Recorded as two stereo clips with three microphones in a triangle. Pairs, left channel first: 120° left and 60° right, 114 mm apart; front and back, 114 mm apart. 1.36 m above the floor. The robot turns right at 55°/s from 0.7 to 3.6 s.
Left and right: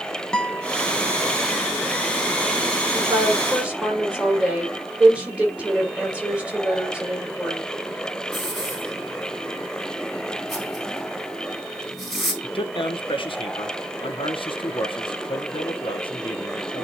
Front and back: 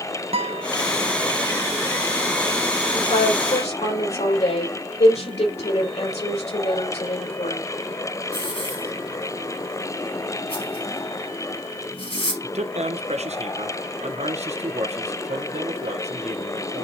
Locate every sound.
0.3 s a guitar: 160° right, 1.3 m; by 0.7 s 155° right, 1.3 m
2.9 s a woman speaking: 20° right, 4.5 m; by 7.6 s 20° left, 4.5 m
8.3 s a hiss: 30° left, 4 m
12.4 s a man speaking: 165° left, 1.1 m